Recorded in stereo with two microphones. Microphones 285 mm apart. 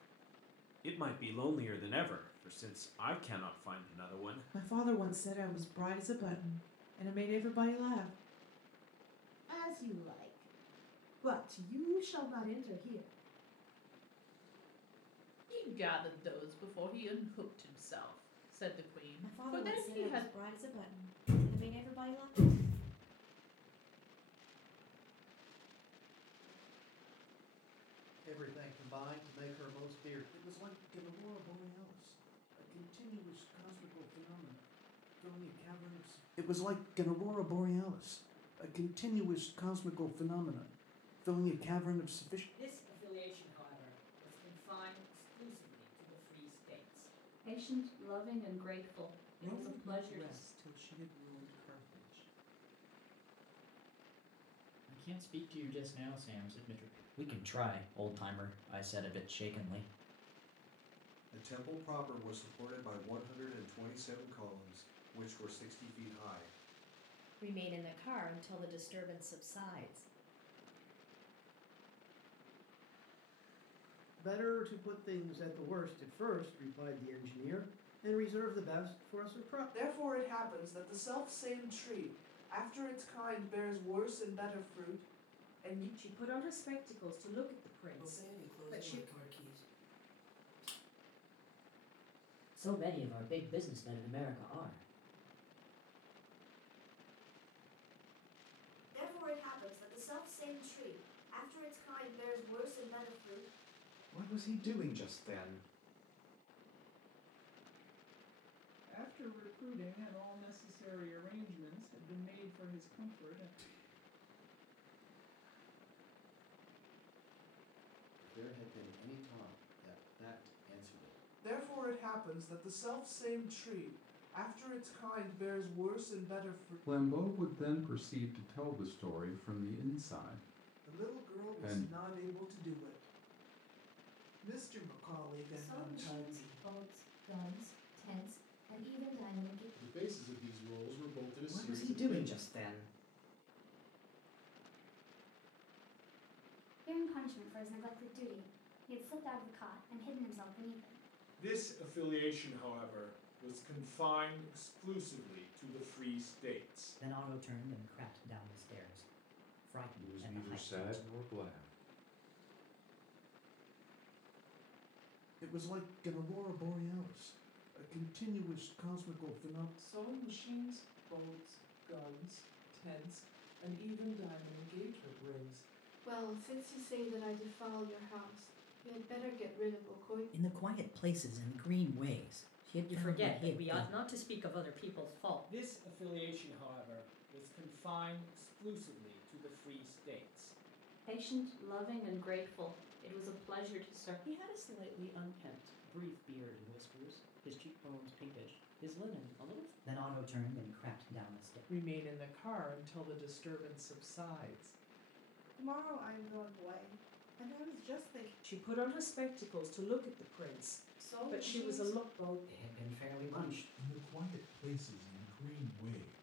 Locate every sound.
0.8 s a man speaking: 10° left (ahead or behind), 0.6 m
4.5 s a woman speaking: 40° left (ahead or behind), 0.8 m
9.5 s a woman speaking: 80° right, 0.7 m
15.5 s a woman speaking: 35° left (ahead or behind), 0.6 m
19.2 s a woman speaking: 20° left (ahead or behind), 1.0 m
21.3 s a thud: 20° left (ahead or behind), 1.6 m
28.2 s a man speaking: 15° left (ahead or behind), 0.8 m
30.3 s a man speaking: 35° left (ahead or behind), 0.9 m
36.4 s a man speaking: 10° left (ahead or behind), 0.6 m
42.5 s a man speaking: 60° left (ahead or behind), 0.9 m
47.5 s a woman speaking: 90° right, 1.6 m
49.4 s a woman speaking: 40° right (ahead or behind), 0.6 m
54.9 s a man speaking: 25° right (ahead or behind), 0.8 m
57.2 s a man speaking: 20° right (ahead or behind), 0.5 m
61.3 s a man speaking: 20° left (ahead or behind), 0.9 m
67.4 s a woman speaking: 30° right (ahead or behind), 0.7 m
74.2 s a man speaking: 40° left (ahead or behind), 0.7 m
79.7 s a woman speaking: 5° right (ahead or behind), 1.5 m
86.0 s a man speaking: 40° left (ahead or behind), 0.6 m
88.0 s keys jangling: centre (ahead or behind), 1.8 m
92.6 s a man speaking: 20° left (ahead or behind), 1.2 m
98.9 s a woman speaking: 75° right (ahead or behind), 1.5 m
104.1 s a man speaking: 20° left (ahead or behind), 1.3 m
108.9 s a woman speaking: 35° right (ahead or behind), 1.3 m
113.6 s whispering: 10° right (ahead or behind), 1.6 m
118.2 s a man speaking: 55° left (ahead or behind), 0.9 m
121.4 s a woman speaking: 15° right (ahead or behind), 1.3 m
126.9 s a man speaking: 5° right (ahead or behind), 0.7 m
130.9 s a woman speaking: 45° right (ahead or behind), 1.0 m
135.6 s a woman speaking: 60° right (ahead or behind), 1.4 m
139.8 s a man speaking: 10° left (ahead or behind), 1.3 m
141.5 s a man speaking: 15° left (ahead or behind), 1.0 m
146.9 s a woman speaking: 5° right (ahead or behind), 1.2 m
151.4 s a man speaking: 40° left (ahead or behind), 1.1 m
157.0 s a man speaking: 35° right (ahead or behind), 0.7 m
160.0 s a man speaking: 5° left (ahead or behind), 0.7 m
165.4 s a man speaking: 10° right (ahead or behind), 0.6 m
169.8 s a woman speaking: 80° right, 1.2 m
176.1 s a woman speaking: 5° left (ahead or behind), 1.4 m
180.3 s a man speaking: 45° left (ahead or behind), 0.5 m
182.9 s a woman speaking: 50° left (ahead or behind), 0.6 m
185.5 s a man speaking: 20° right (ahead or behind), 0.6 m
191.1 s a woman speaking: 5° left (ahead or behind), 0.8 m
194.2 s a woman speaking: 25° right (ahead or behind), 0.5 m
199.8 s a man speaking: 20° right (ahead or behind), 0.9 m
201.7 s a woman speaking: centre (ahead or behind), 0.5 m
205.6 s a woman speaking: 30° right (ahead or behind), 0.9 m
208.4 s a man speaking: 20° left (ahead or behind), 0.8 m
211.0 s a woman speaking: 70° left (ahead or behind), 1.3 m
212.5 s a man speaking: 75° right (ahead or behind), 1.4 m
213.8 s a man speaking: 20° right (ahead or behind), 1.4 m